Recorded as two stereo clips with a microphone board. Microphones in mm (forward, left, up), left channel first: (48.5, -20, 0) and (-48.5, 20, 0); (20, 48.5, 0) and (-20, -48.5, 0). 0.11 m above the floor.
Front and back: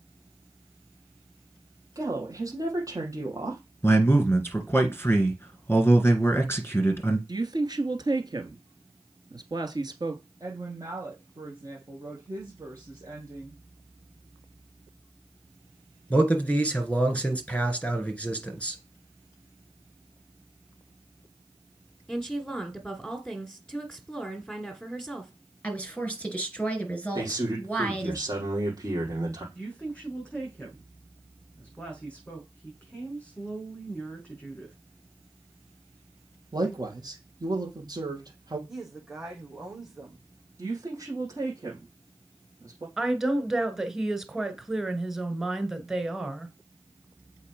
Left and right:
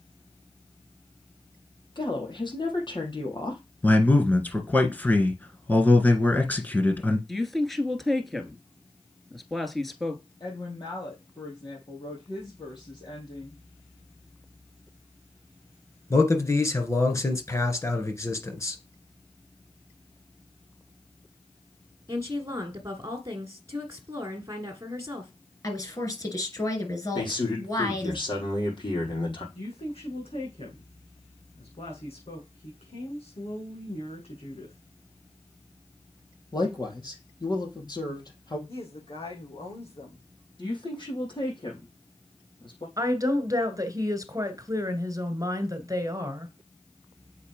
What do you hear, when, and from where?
1.9 s a woman speaking: 105° left, 3.5 m
3.8 s a man speaking: 15° left, 1.5 m
7.3 s a woman speaking: 155° left, 1.4 m
10.4 s a woman speaking: 105° left, 3.5 m
16.1 s a man speaking: 45° left, 1.6 m
22.1 s a woman speaking: 95° right, 1.4 m
25.6 s a woman speaking: 45° left, 2 m
27.1 s a man speaking: 105° left, 5 m
29.6 s a woman speaking: 55° left, 5.5 m
36.5 s a man speaking: 110° left, 3 m
38.7 s a woman speaking: 75° left, 6 m
40.6 s a woman speaking: 105° left, 4.5 m
43.0 s a woman speaking: 115° right, 1.6 m